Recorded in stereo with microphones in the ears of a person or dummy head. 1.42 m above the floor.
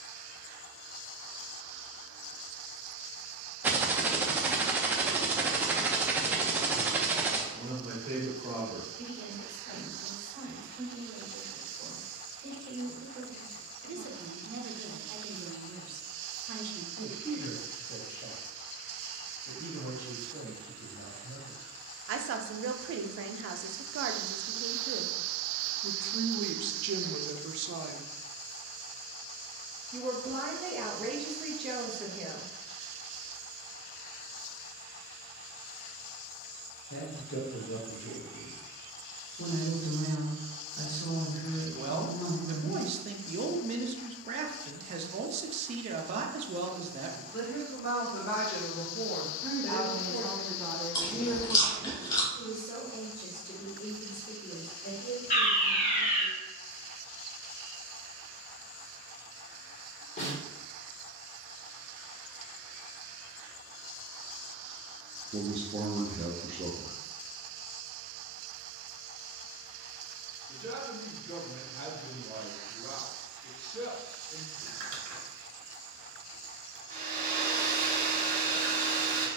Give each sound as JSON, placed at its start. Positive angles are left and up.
{"t": 3.6, "sound": "typing on a keyboard", "side_deg": -10, "distance_m": 0.6}
{"t": 7.5, "sound": "a man speaking", "side_deg": -35, "distance_m": 1.7}
{"t": 9.0, "sound": "a woman speaking", "side_deg": -45, "distance_m": 1.7}
{"t": 13.8, "sound": "a woman speaking", "side_deg": -60, "distance_m": 0.8}
{"t": 17.0, "sound": "a man speaking", "side_deg": 40, "distance_m": 1.7}
{"t": 22.1, "sound": "a woman speaking", "side_deg": -70, "distance_m": 0.5}
{"t": 25.8, "sound": "a woman speaking", "side_deg": -60, "distance_m": 0.6}
{"t": 29.9, "sound": "a woman speaking", "side_deg": 0, "distance_m": 1.0}
{"t": 36.9, "sound": "a man speaking", "side_deg": 70, "distance_m": 1.1}
{"t": 39.4, "sound": "a woman speaking", "side_deg": 65, "distance_m": 1.6}
{"t": 41.7, "sound": "a man speaking", "side_deg": -35, "distance_m": 0.6}
{"t": 47.3, "sound": "a woman speaking", "side_deg": 75, "distance_m": 1.4}
{"t": 49.4, "sound": "a woman speaking", "side_deg": 5, "distance_m": 1.0}
{"t": 51.0, "sound": "chewing", "side_deg": 25, "distance_m": 0.9}
{"t": 52.3, "sound": "a woman speaking", "side_deg": 60, "distance_m": 1.5}
{"t": 55.3, "sound": "a fire alarm", "side_deg": 40, "distance_m": 1.3}
{"t": 60.2, "sound": "a snare drum", "side_deg": 45, "distance_m": 1.4}
{"t": 65.3, "sound": "a man speaking", "side_deg": -30, "distance_m": 0.5}
{"t": 70.5, "sound": "a man speaking", "side_deg": -60, "distance_m": 2.0}
{"t": 74.5, "sound": "crumpling", "side_deg": -60, "distance_m": 1.9}
{"t": 76.9, "sound": "a hair dryer", "side_deg": -45, "distance_m": 1.9}